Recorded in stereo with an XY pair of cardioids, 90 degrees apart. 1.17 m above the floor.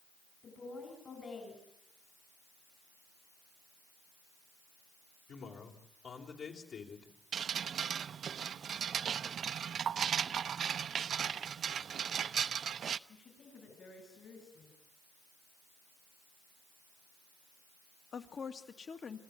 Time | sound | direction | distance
0.4 | a woman speaking | 60° left | 7 m
5.3 | a man speaking | 65° left | 4 m
7.3 | dripping | 60° right | 0.6 m
13.1 | a woman speaking | 60° left | 9.5 m
18.1 | a woman speaking | 55° left | 1.8 m